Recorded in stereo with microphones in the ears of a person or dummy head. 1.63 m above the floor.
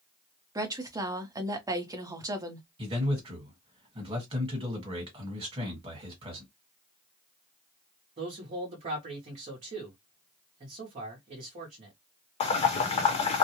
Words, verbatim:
Dredge with flour and let bake in a hot oven. He then withdrew and left them to deliberate unrestrained by his presence. Those who hold the property think so too, and so far it is fortunate.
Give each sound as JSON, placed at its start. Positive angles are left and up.
{"t": 0.6, "sound": "a woman speaking", "side_deg": -20, "distance_m": 0.8}
{"t": 2.8, "sound": "a man speaking", "side_deg": -25, "distance_m": 1.3}
{"t": 8.2, "sound": "a man speaking", "side_deg": -35, "distance_m": 0.8}
{"t": 12.4, "sound": "boiling", "side_deg": 35, "distance_m": 1.0}